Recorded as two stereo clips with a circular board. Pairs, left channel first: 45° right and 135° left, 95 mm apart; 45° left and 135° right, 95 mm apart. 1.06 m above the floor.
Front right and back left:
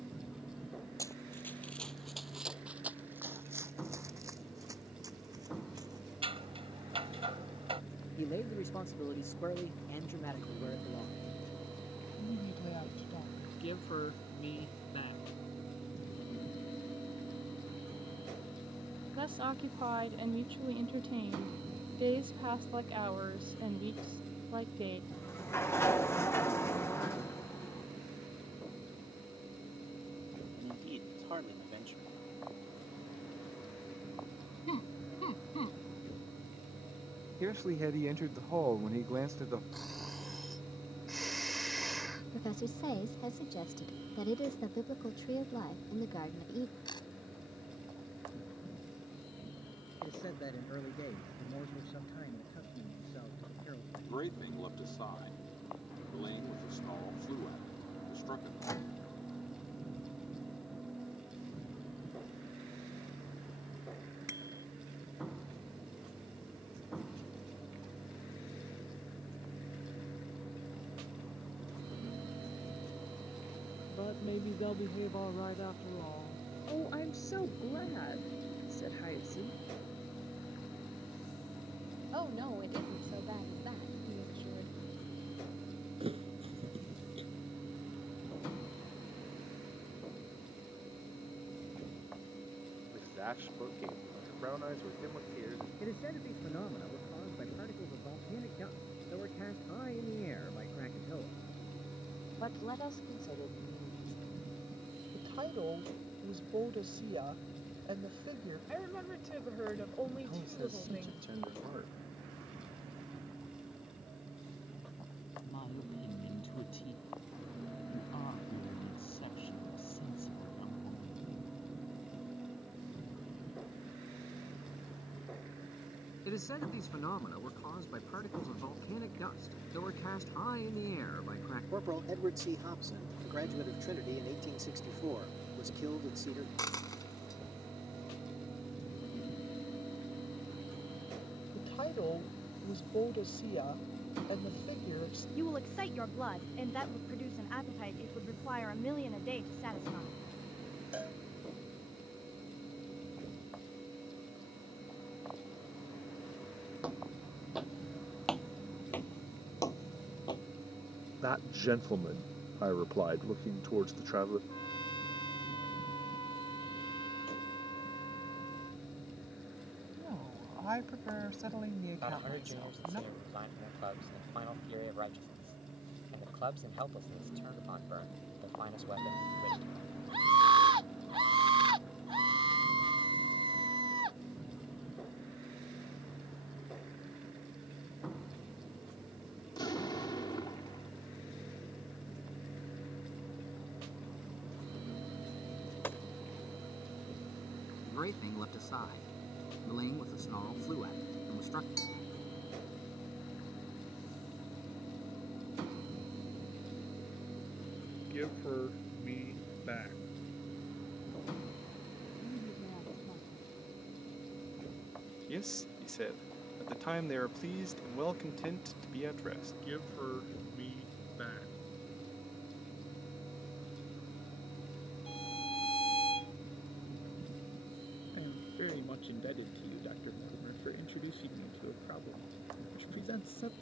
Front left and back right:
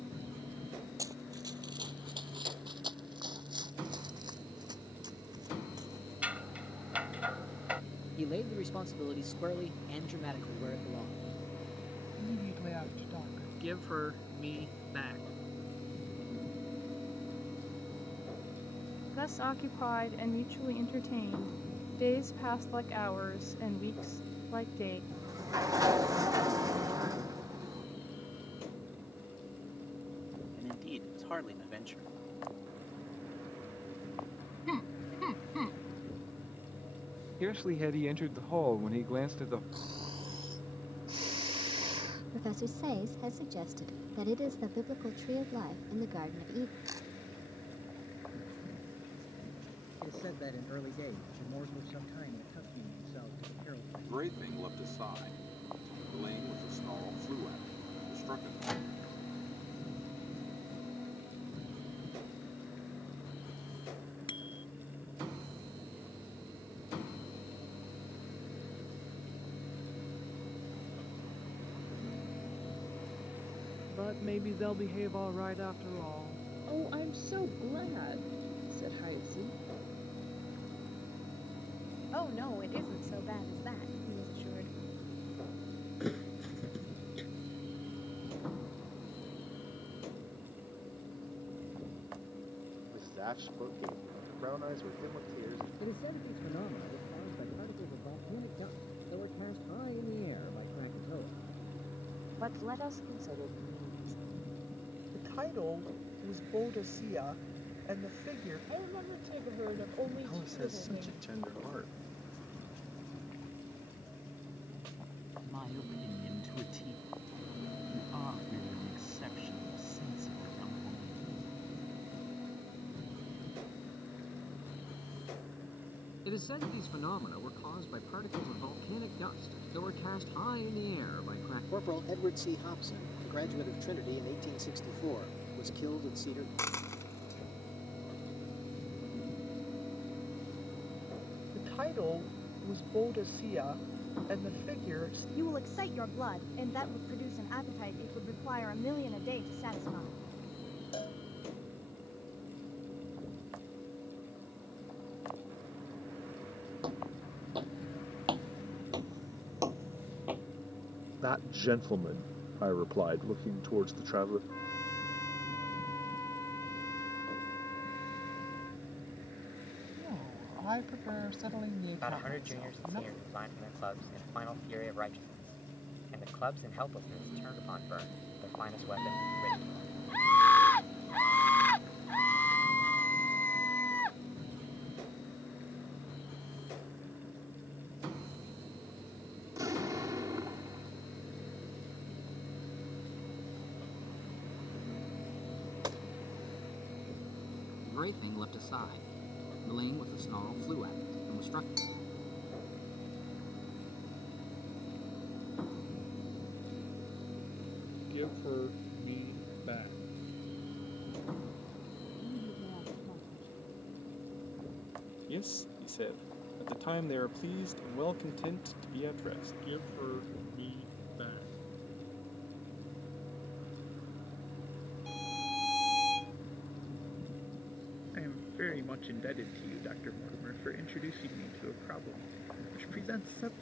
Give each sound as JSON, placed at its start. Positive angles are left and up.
{"t": 1.0, "sound": "running footsteps", "azimuth_deg": -90}
{"t": 6.2, "sound": "scissors", "azimuth_deg": 150}
{"t": 8.2, "sound": "a man speaking", "azimuth_deg": -30}
{"t": 12.2, "sound": "a woman speaking", "azimuth_deg": -25}
{"t": 13.6, "sound": "a man speaking", "azimuth_deg": -50}
{"t": 19.2, "sound": "a woman speaking", "azimuth_deg": 105}
{"t": 25.1, "sound": "a sliding door", "azimuth_deg": -100}
{"t": 30.6, "sound": "a man speaking", "azimuth_deg": 140}
{"t": 34.7, "sound": "laughter", "azimuth_deg": -45}
{"t": 37.4, "sound": "a man speaking", "azimuth_deg": 160}
{"t": 39.7, "sound": "snoring", "azimuth_deg": -135}
{"t": 42.3, "sound": "a woman speaking", "azimuth_deg": -90}
{"t": 46.9, "sound": "a camera shutter", "azimuth_deg": -85}
{"t": 50.0, "sound": "a man speaking", "azimuth_deg": 0}
{"t": 54.0, "sound": "a man speaking", "azimuth_deg": -80}
{"t": 58.6, "sound": "a microwave", "azimuth_deg": -40}
{"t": 64.3, "sound": "a bicycle bell", "azimuth_deg": 75}
{"t": 73.9, "sound": "a woman speaking", "azimuth_deg": -50}
{"t": 76.7, "sound": "a woman speaking", "azimuth_deg": -100}
{"t": 82.1, "sound": "a woman speaking", "azimuth_deg": 110}
{"t": 86.0, "sound": "a thud", "azimuth_deg": 135}
{"t": 92.9, "sound": "a man speaking", "azimuth_deg": -160}
{"t": 95.8, "sound": "a man speaking", "azimuth_deg": 25}
{"t": 102.4, "sound": "a woman speaking", "azimuth_deg": -80}
{"t": 105.1, "sound": "a woman speaking", "azimuth_deg": 165}
{"t": 108.7, "sound": "a woman speaking", "azimuth_deg": -140}
{"t": 110.2, "sound": "a man speaking", "azimuth_deg": 140}
{"t": 115.4, "sound": "a woman speaking", "azimuth_deg": -50}
{"t": 126.2, "sound": "a man speaking", "azimuth_deg": 10}
{"t": 131.7, "sound": "a man speaking", "azimuth_deg": 85}
{"t": 136.6, "sound": "a dropped coin", "azimuth_deg": -5}
{"t": 141.6, "sound": "a woman speaking", "azimuth_deg": -60}
{"t": 145.3, "sound": "a woman speaking", "azimuth_deg": 25}
{"t": 150.9, "sound": "a cowbell", "azimuth_deg": 60}
{"t": 156.8, "sound": "footsteps", "azimuth_deg": -150}
{"t": 161.2, "sound": "a man speaking", "azimuth_deg": -175}
{"t": 164.5, "sound": "a trumpet", "azimuth_deg": -15}
{"t": 170.0, "sound": "a woman speaking", "azimuth_deg": -170}
{"t": 172.0, "sound": "a man speaking", "azimuth_deg": 120}
{"t": 179.0, "sound": "a scream", "azimuth_deg": 115}
{"t": 189.5, "sound": "an explosion", "azimuth_deg": -85}
{"t": 195.8, "sound": "a gunshot", "azimuth_deg": -110}
{"t": 197.8, "sound": "a man speaking", "azimuth_deg": 10}
{"t": 201.8, "sound": "a bell", "azimuth_deg": -95}
{"t": 208.1, "sound": "a man speaking", "azimuth_deg": 30}
{"t": 212.2, "sound": "a woman speaking", "azimuth_deg": 10}
{"t": 215.3, "sound": "a man speaking", "azimuth_deg": 40}
{"t": 219.6, "sound": "a man speaking", "azimuth_deg": 35}
{"t": 225.1, "sound": "a violin", "azimuth_deg": -45}
{"t": 228.1, "sound": "a man speaking", "azimuth_deg": -30}